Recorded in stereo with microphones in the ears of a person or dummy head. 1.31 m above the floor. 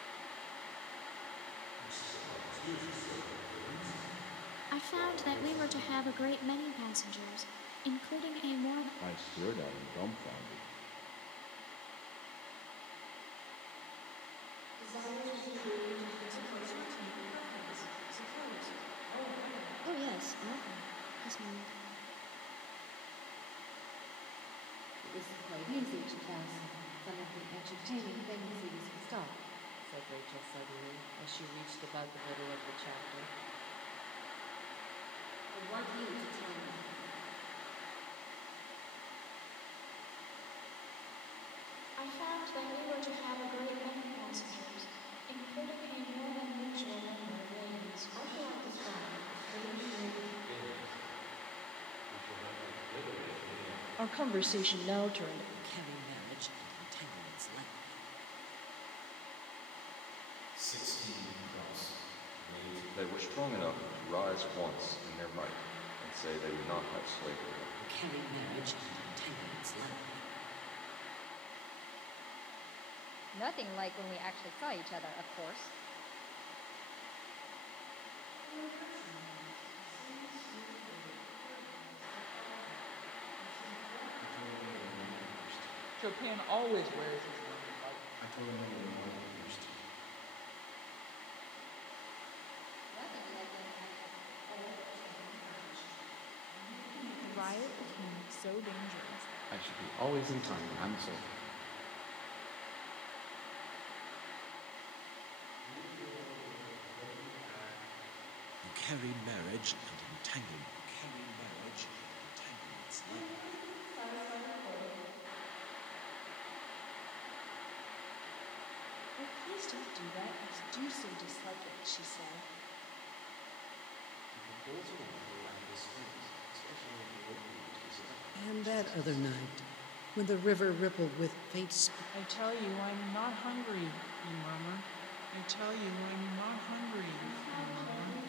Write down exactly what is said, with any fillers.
I found that we were to have a great many passengers, including a more... I stared at him dumbfounded. Oh yes, okay. Yes, ma'am. It was quite easy to fasten some of the entertaining things he was to stop, said Rachel suddenly, as she reached about the middle of the chapter. I want you to tell me. I found that we were to have a great many passengers, including a more than usual number of ladies. I feel like this one. Our conversation now turned can we manage entanglements like sixteen cross. They were strong enough to rise once in their might and say they would not have slavery. Can we manage entanglements like Nothing like when we actually saw each other, of course. Chopin always wears his women like I told him they were more than used to. The riot became so dangerous. I should be always in time when I'm sober. You carry marriage and entanglement. Carry marriage and entanglements. Oh, please don't do that. I do so dislike it, she said. And that other night, when the river rippled with faint sp- I tell you, I'm not hungry, you murmur. I tell you, I'm not hungry, you murmur.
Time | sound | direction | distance
1.8 | a man speaking | 65° left (ahead or behind) | 5.5 m
4.7 | a woman speaking | 55° left (ahead or behind) | 0.6 m
9.0 | a man speaking | 30° left (ahead or behind) | 0.8 m
14.8 | a woman speaking | 40° right (ahead or behind) | 4 m
16.3 | a woman speaking | 80° left | 6 m
19.8 | a woman speaking | 25° right (ahead or behind) | 1.4 m
25.0 | a woman speaking | 10° right (ahead or behind) | 2.5 m
29.0 | a woman speaking | 25° right (ahead or behind) | 1.0 m
35.5 | a woman speaking | 5° left (ahead or behind) | 3.5 m
42.0 | a woman speaking | 20° left (ahead or behind) | 5.5 m
48.1 | a woman speaking | 10° right (ahead or behind) | 5 m
50.5 | a man speaking | 20° right (ahead or behind) | 5 m
54.0 | a woman speaking | 10° right (ahead or behind) | 1.2 m
55.5 | a man speaking | 65° right (ahead or behind) | 1.1 m
60.5 | a man speaking | 65° left (ahead or behind) | 9 m
63.0 | a man speaking | 15° left (ahead or behind) | 2 m
67.8 | a man speaking | 60° right (ahead or behind) | 3 m
73.3 | a woman speaking | 5° left (ahead or behind) | 0.7 m
78.4 | a woman speaking | 25° left (ahead or behind) | 6.5 m
84.2 | a man speaking | 65° left (ahead or behind) | 8 m
86.0 | a woman speaking | 20° right (ahead or behind) | 1.3 m
88.2 | a man speaking | 80° left | 2.5 m
92.9 | a woman speaking | 5° left (ahead or behind) | 3 m
94.2 | a woman speaking | 40° left (ahead or behind) | 8.5 m
97.2 | a woman speaking | 75° left (ahead or behind) | 0.6 m
99.5 | a man speaking | 10° right (ahead or behind) | 1.0 m
105.6 | a man speaking | 10° left (ahead or behind) | 9 m
108.6 | a man speaking | 60° right (ahead or behind) | 0.7 m
110.8 | a man speaking | 70° left (ahead or behind) | 2 m
113.1 | a woman speaking | 20° left (ahead or behind) | 7.5 m
119.2 | a woman speaking | 25° left (ahead or behind) | 1.8 m
124.3 | a man speaking | 25° right (ahead or behind) | 2.5 m
128.3 | a man speaking | 35° left (ahead or behind) | 0.6 m
132.1 | a woman speaking | 25° left (ahead or behind) | 0.8 m
135.3 | a woman speaking | 65° right (ahead or behind) | 1.4 m
137.2 | a woman speaking | 65° left (ahead or behind) | 9 m